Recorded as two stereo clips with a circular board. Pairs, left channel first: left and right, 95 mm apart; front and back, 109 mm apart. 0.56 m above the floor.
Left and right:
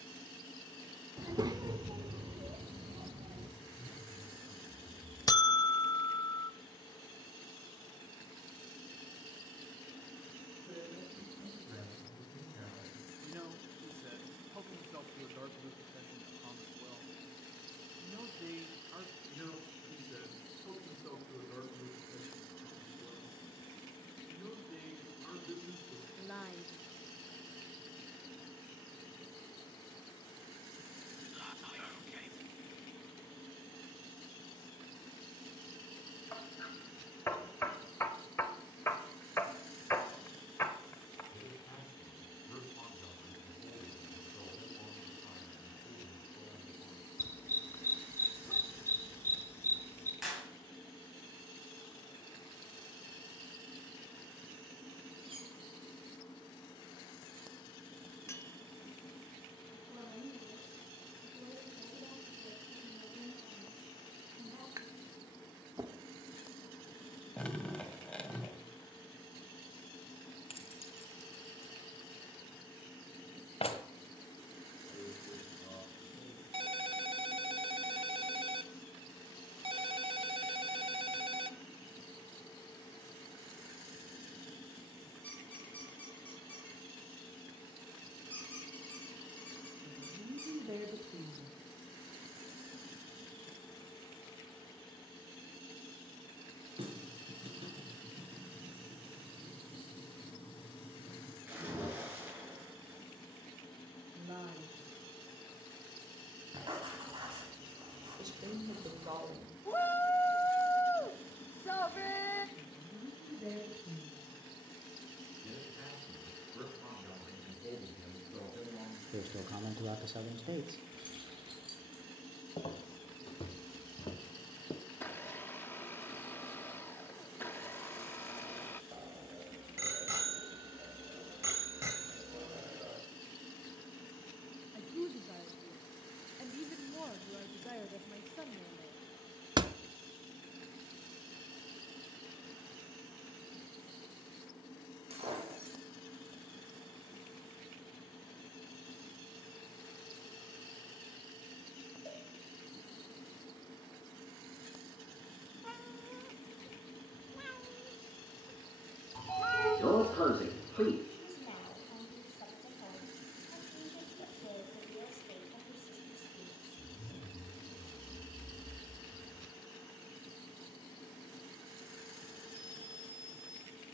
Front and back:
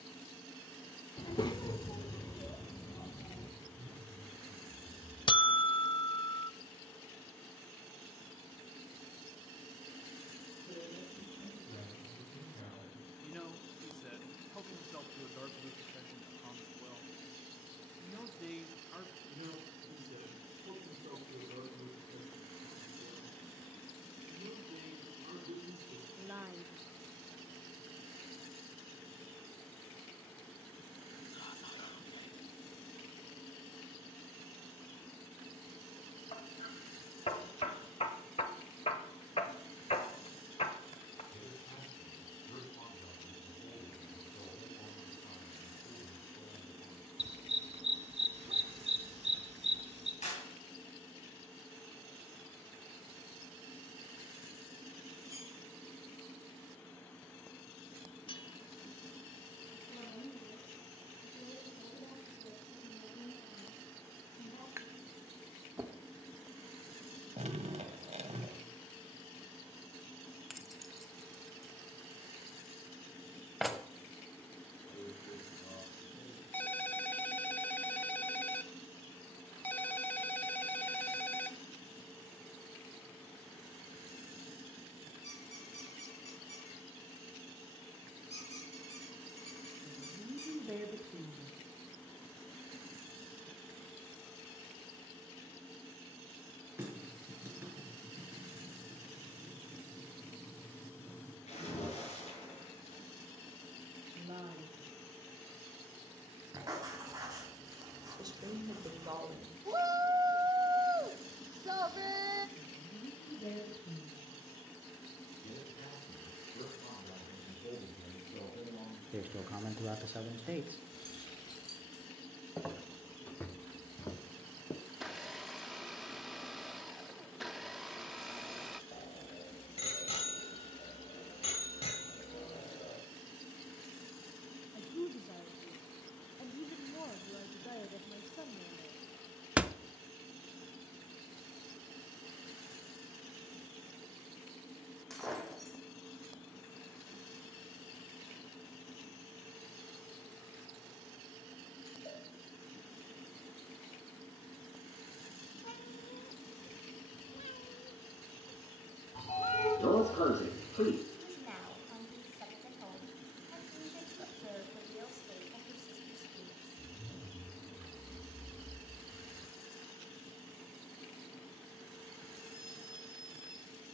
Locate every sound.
1.2 s a child speaking: 40° right, 0.8 m; by 3.5 s 60° right, 2 m
3.6 s a zipper: 165° left, 3 m
5.3 s a buzzer: 40° left, 0.5 m
10.6 s a man speaking: 30° right, 8.5 m
13.2 s a man speaking: 80° right, 1.2 m
19.2 s a man speaking: 175° left, 5.5 m
26.2 s a woman speaking: 155° left, 0.7 m
31.3 s whispering: 5° right, 1.0 m
36.3 s hammering: 25° left, 1.7 m
41.3 s a man speaking: 30° left, 7 m
47.2 s a dog barking: 155° left, 1.8 m
50.2 s a clap: 5° right, 8.5 m
55.2 s cutlery clinking: 115° right, 4 m
58.3 s a bell: 30° left, 1.1 m
59.7 s a woman speaking: 25° right, 6.5 m
64.8 s tapping: 125° right, 1.5 m
67.4 s dripping: 170° left, 1.8 m
70.5 s keys jangling: 90° left, 1.8 m
74.9 s a man speaking: 10° left, 7 m
76.5 s a ringtone: 75° right, 0.8 m
85.2 s a squeak: 15° left, 5 m
89.8 s a woman speaking: 115° right, 1.6 m
96.8 s a running tap: 110° right, 6 m
101.5 s a splash: 15° right, 7 m
104.1 s a woman speaking: 140° right, 3 m
106.5 s writing: 125° right, 4.5 m
108.2 s a woman speaking: 130° right, 2 m
109.7 s a shout: 145° left, 0.9 m
112.6 s a woman speaking: 15° right, 7 m
115.4 s a man speaking: 10° right, 8 m
119.1 s a man speaking: 110° right, 1.3 m
120.9 s keys jangling: 50° right, 6 m
122.6 s footsteps: 90° left, 1.7 m; by 124.8 s 40° left, 1.3 m
124.9 s a blender: 95° left, 0.7 m
128.9 s a bicycle bell: 30° right, 2 m
134.7 s a woman speaking: 15° left, 0.7 m
139.6 s a door slam: 105° right, 0.6 m
145.1 s breaking glass: 90° right, 3.5 m
152.1 s a cowbell: 45° left, 2 m
155.6 s a cat meowing: straight ahead, 0.6 m
159.2 s a sliding door: 15° left, 3.5 m
161.1 s a woman speaking: 95° left, 2.5 m
166.8 s a zipper: 80° left, 1.2 m
172.5 s an alarm clock: 15° right, 8.5 m